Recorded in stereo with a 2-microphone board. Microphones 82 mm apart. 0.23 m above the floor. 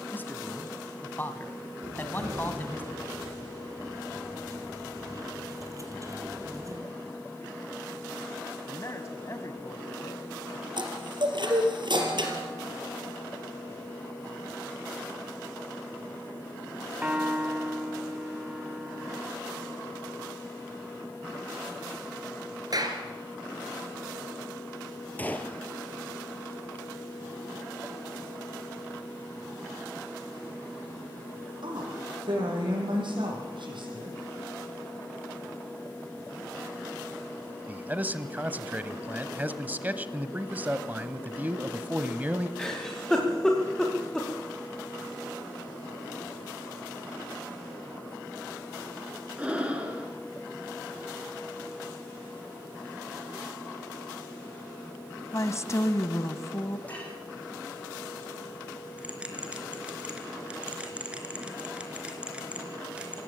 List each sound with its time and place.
0.1 s a man speaking: 25° left (ahead or behind), 1.9 m
1.8 s a cupboard door: 40° right (ahead or behind), 4.5 m
8.7 s a man speaking: 40° left (ahead or behind), 1.4 m
10.8 s a chime: 70° right (ahead or behind), 3.5 m
17.0 s a piano: 15° right (ahead or behind), 1.4 m
22.7 s a clap: 55° right (ahead or behind), 3.5 m
25.2 s a gunshot: 20° left (ahead or behind), 1.9 m
31.6 s a woman speaking: 80° right, 8.5 m
37.7 s a man speaking: 20° right (ahead or behind), 1.0 m
42.6 s a giggle: 5° left (ahead or behind), 5.5 m
49.4 s breathing: 15° right (ahead or behind), 3.5 m
55.3 s a woman speaking: 40° left (ahead or behind), 1.3 m
56.9 s dishes clattering: 15° left (ahead or behind), 8 m
59.0 s a bell: 15° right (ahead or behind), 3.5 m